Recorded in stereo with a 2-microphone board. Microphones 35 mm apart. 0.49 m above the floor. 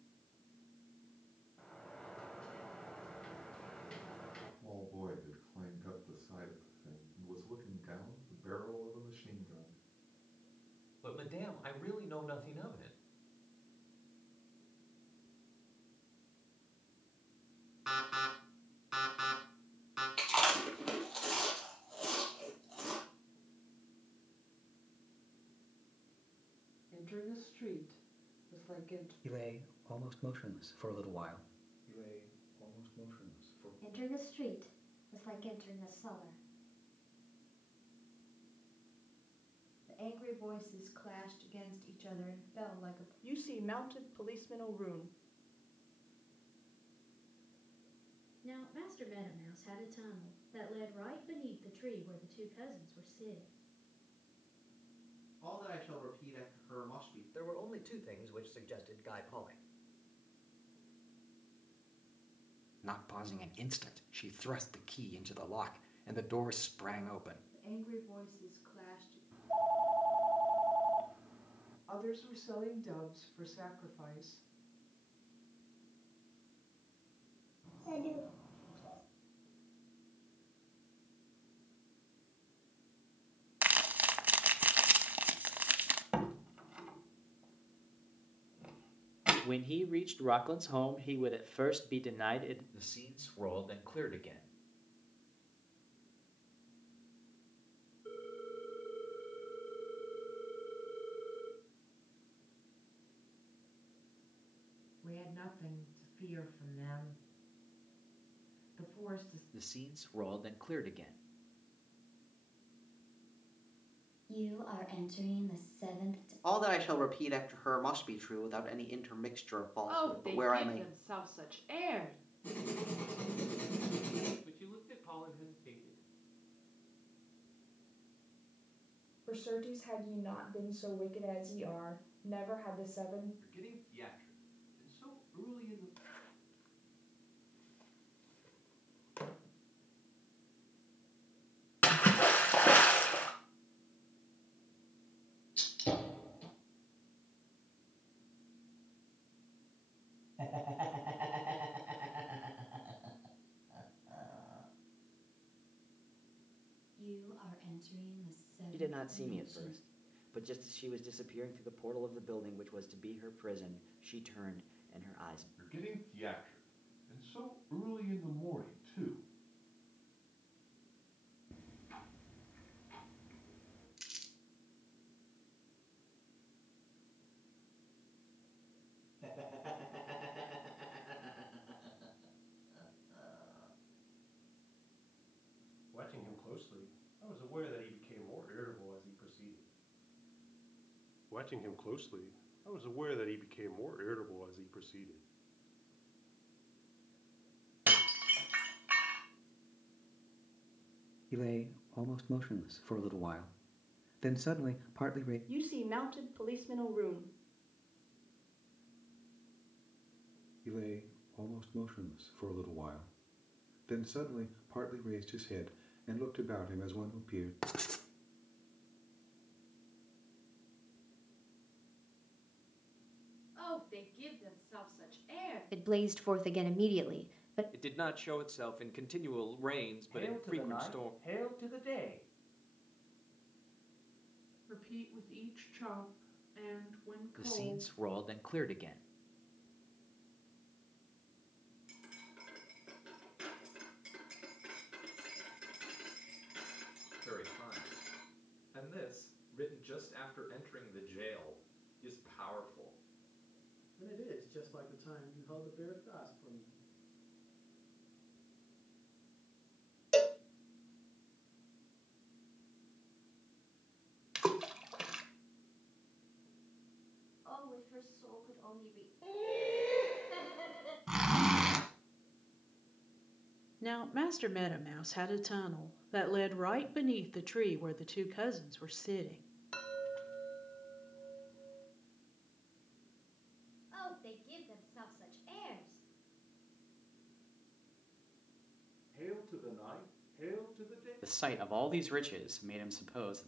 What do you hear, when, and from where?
1.6 s a sliding door: 20° left (ahead or behind), 2 m
4.6 s a man speaking: 30° right (ahead or behind), 4 m
11.0 s a man speaking: 60° left (ahead or behind), 3 m
17.9 s an alarm: 15° right (ahead or behind), 4.5 m
20.2 s chewing: 10° left (ahead or behind), 3.5 m
26.9 s a woman speaking: 70° left (ahead or behind), 8 m
29.2 s a man speaking: 5° right (ahead or behind), 1.6 m
31.9 s a man speaking: 75° left (ahead or behind), 8 m
33.8 s a woman speaking: 80° left, 4.5 m
39.9 s a woman speaking: 45° left (ahead or behind), 2.5 m
43.2 s a woman speaking: 50° left (ahead or behind), 1.6 m
48.4 s a woman speaking: 5° right (ahead or behind), 5.5 m
55.4 s a man speaking: 55° left (ahead or behind), 6 m
57.3 s a man speaking: 45° left (ahead or behind), 2 m
62.8 s a man speaking: 25° left (ahead or behind), 1.1 m
67.5 s a woman speaking: 75° left (ahead or behind), 6 m
69.3 s a phone ringing: 35° right (ahead or behind), 0.9 m
71.9 s a woman speaking: 10° left (ahead or behind), 5 m
77.6 s a child speaking: 40° left (ahead or behind), 3.5 m
83.6 s crumpling: 60° right (ahead or behind), 0.6 m
86.1 s a door slam: 35° right (ahead or behind), 1.7 m
89.4 s a man speaking: 15° right (ahead or behind), 0.9 m
92.7 s a man speaking: 50° left (ahead or behind), 2 m
98.0 s a ringtone: 75° left (ahead or behind), 8.5 m
105.0 s a woman speaking: 70° left (ahead or behind), 6 m
109.5 s a man speaking: centre (ahead or behind), 0.8 m
114.3 s a woman speaking: 40° left (ahead or behind), 1.9 m
116.4 s a man speaking: 30° left (ahead or behind), 1.4 m
119.9 s a woman speaking: 45° right (ahead or behind), 1.5 m
122.4 s writing: 60° left (ahead or behind), 2.5 m
124.5 s a man speaking: 60° left (ahead or behind), 6 m
129.3 s a woman speaking: 20° left (ahead or behind), 1.8 m
133.4 s a man speaking: 70° left (ahead or behind), 4.5 m
136.0 s a zipper: 55° left (ahead or behind), 1.3 m
141.8 s a splash: 65° left (ahead or behind), 2 m
145.6 s a gunshot: 45° left (ahead or behind), 3 m
150.4 s laughter: 70° right (ahead or behind), 4.5 m
157.0 s a woman speaking: centre (ahead or behind), 6.5 m
158.7 s a man speaking: 35° right (ahead or behind), 1.2 m
165.6 s a man speaking: 35° left (ahead or behind), 2.5 m
171.5 s ticking: 85° left, 3.5 m
174.0 s crumpling: 10° right (ahead or behind), 1.6 m
179.2 s laughter: 5° right (ahead or behind), 6 m
185.9 s a man speaking: 60° left (ahead or behind), 2.5 m
191.3 s a man speaking: 30° left (ahead or behind), 0.9 m
197.9 s dishes clattering: 75° right (ahead or behind), 2 m
201.3 s a man speaking: 15° left (ahead or behind), 0.7 m
205.5 s a woman speaking: 50° right (ahead or behind), 2 m
210.7 s a man speaking: 30° right (ahead or behind), 1.3 m
217.6 s writing: 20° left (ahead or behind), 0.9 m
223.6 s a woman speaking: 35° left (ahead or behind), 6 m
225.7 s a woman speaking: 25° right (ahead or behind), 0.8 m
227.7 s a man speaking: 25° left (ahead or behind), 0.8 m
230.1 s a man speaking: 70° left (ahead or behind), 2.5 m
234.7 s a woman speaking: 5° left (ahead or behind), 5.5 m
237.4 s a man speaking: 35° left (ahead or behind), 0.8 m
241.9 s cutlery clinking: 25° right (ahead or behind), 5 m
247.2 s a man speaking: 75° left (ahead or behind), 5.5 m
254.0 s a man speaking: 70° left (ahead or behind), 5.5 m
260.1 s a cowbell: 25° left (ahead or behind), 0.5 m
264.4 s a splash: 20° right (ahead or behind), 1.2 m
267.4 s a woman speaking: 40° left (ahead or behind), 5 m
269.2 s laughter: 35° left (ahead or behind), 1.4 m
271.1 s a zipper: 15° right (ahead or behind), 1.6 m
273.8 s a woman speaking: 15° left (ahead or behind), 0.9 m
279.7 s a chime: 40° left (ahead or behind), 1.3 m
283.9 s a woman speaking: 60° left (ahead or behind), 2 m
289.1 s a man speaking: 15° right (ahead or behind), 6 m
291.2 s a man speaking: 25° right (ahead or behind), 0.9 m